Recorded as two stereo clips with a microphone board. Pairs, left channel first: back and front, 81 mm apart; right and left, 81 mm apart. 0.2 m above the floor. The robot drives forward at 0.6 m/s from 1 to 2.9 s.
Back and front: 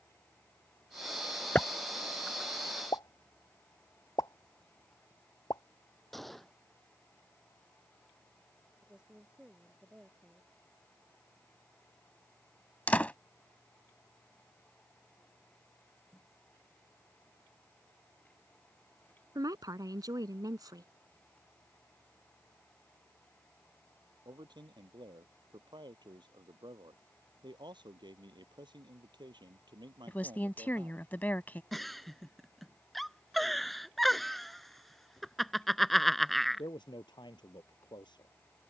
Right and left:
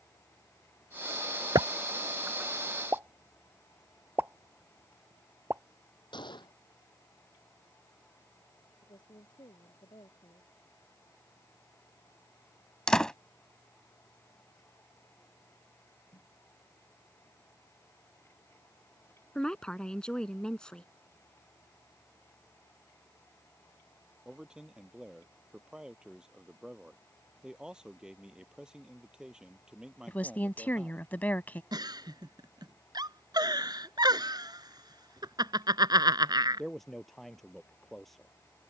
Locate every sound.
1.6 s a pop: 110° left; by 5.6 s 150° left
6.1 s a gunshot: 90° right
8.8 s a woman speaking: 75° right
12.9 s a door slam: 155° right
16.1 s a snare drum: 100° right
19.4 s a woman speaking: 10° right
24.2 s a man speaking: 10° left
30.1 s a woman speaking: 135° right
31.7 s a giggle: 90° left
36.6 s a man speaking: 175° right